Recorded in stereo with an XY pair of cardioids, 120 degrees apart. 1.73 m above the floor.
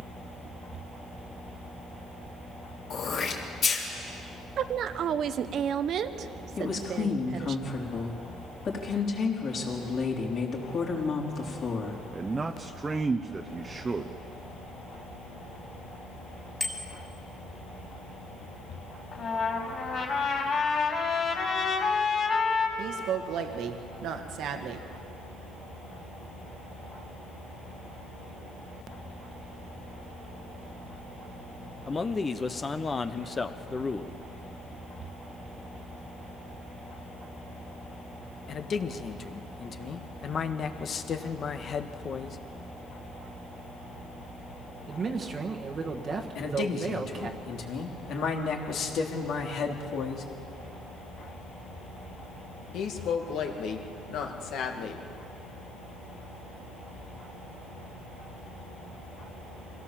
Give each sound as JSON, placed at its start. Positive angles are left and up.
{"t": 2.9, "sound": "throat clearing", "azimuth_deg": 50, "distance_m": 3.0}
{"t": 4.6, "sound": "a woman speaking", "azimuth_deg": -55, "distance_m": 1.0}
{"t": 6.6, "sound": "a woman speaking", "azimuth_deg": 45, "distance_m": 4.0}
{"t": 12.1, "sound": "a man speaking", "azimuth_deg": -25, "distance_m": 0.9}
{"t": 16.6, "sound": "a bicycle bell", "azimuth_deg": 10, "distance_m": 2.5}
{"t": 19.1, "sound": "a trumpet", "azimuth_deg": 45, "distance_m": 4.5}
{"t": 22.8, "sound": "a woman speaking", "azimuth_deg": -70, "distance_m": 1.6}
{"t": 31.9, "sound": "a man speaking", "azimuth_deg": 25, "distance_m": 0.9}
{"t": 38.5, "sound": "a man speaking", "azimuth_deg": 40, "distance_m": 1.5}
{"t": 44.9, "sound": "a man speaking", "azimuth_deg": -35, "distance_m": 1.5}
{"t": 46.4, "sound": "a man speaking", "azimuth_deg": 60, "distance_m": 3.0}
{"t": 52.7, "sound": "a woman speaking", "azimuth_deg": 65, "distance_m": 2.5}